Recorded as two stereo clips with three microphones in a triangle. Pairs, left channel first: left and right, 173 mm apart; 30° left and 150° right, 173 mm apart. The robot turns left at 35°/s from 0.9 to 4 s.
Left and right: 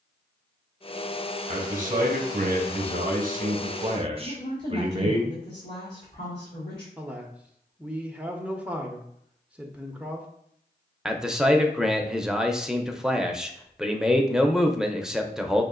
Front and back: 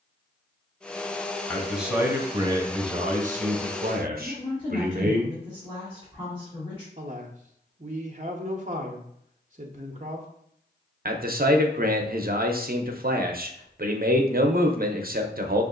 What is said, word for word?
At the sight of Grit, his eyes seemed to flash, What want an but he made afternoon if this last promised a rich... "Alas, we have no fire," said Pencroft. At the sight of Grant his eyes seemed to flash, but he made no movement except to hold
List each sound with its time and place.
1.5 s a man speaking: 55° right, 0.8 m; by 5.2 s 140° right, 0.8 m
4.2 s a woman speaking: 90° left, 1.7 m
7.0 s a man speaking: 170° right, 0.5 m
11.1 s a man speaking: 175° right, 0.5 m